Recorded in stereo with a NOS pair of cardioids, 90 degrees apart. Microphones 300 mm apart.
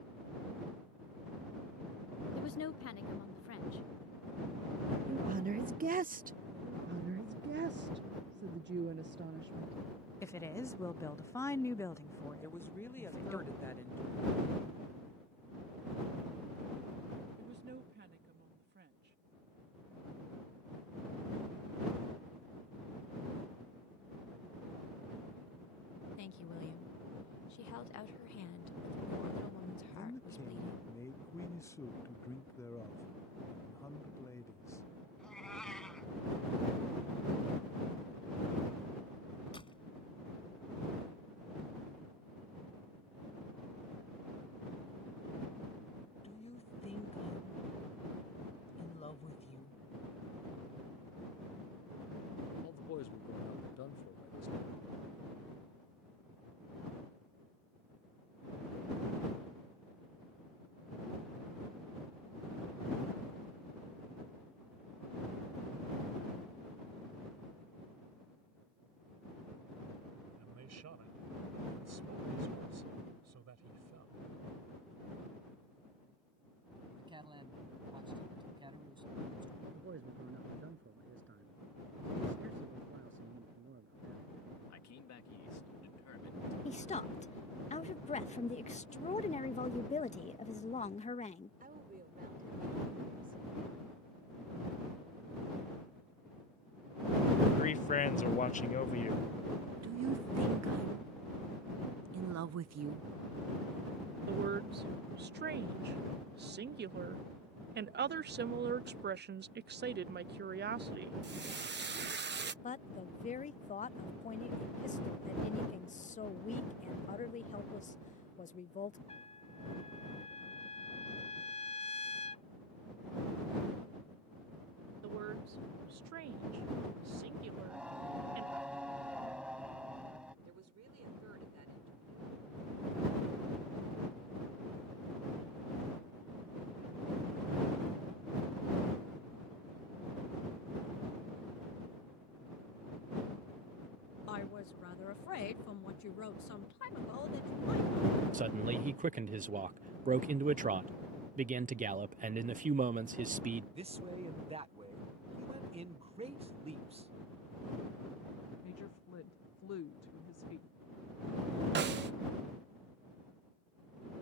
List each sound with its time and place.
2.4 s a woman speaking: 55° left
5.1 s a woman speaking: 30° right
6.6 s a woman speaking: 35° right
10.2 s a woman speaking: 10° left
12.4 s a woman speaking: 10° left
17.4 s a woman speaking: 35° right
26.2 s a woman speaking: 70° left
29.9 s a man speaking: 10° left
35.2 s a cat meowing: straight ahead
39.5 s a door slam: 15° left
46.2 s a woman speaking: 20° left
52.6 s a man speaking: 60° left
70.4 s a man speaking: 60° right
77.0 s a man speaking: 15° right
79.6 s a man speaking: 40° right
84.7 s a man speaking: 60° left
86.7 s a woman speaking: 25° left
91.6 s a woman speaking: 30° right
97.6 s a man speaking: 25° left
99.8 s a woman speaking: 60° right
104.3 s a woman speaking: 35° right
111.2 s frying: 35° right
112.6 s a woman speaking: 25° left
119.1 s a trumpet: 20° left
125.0 s a woman speaking: 60° right
127.6 s singing: 5° right
130.4 s a woman speaking: 65° right
144.3 s a woman speaking: 70° left
148.3 s a man speaking: 25° right
153.8 s a man speaking: 20° right
158.6 s a woman speaking: 55° left
161.8 s a snare drum: 35° right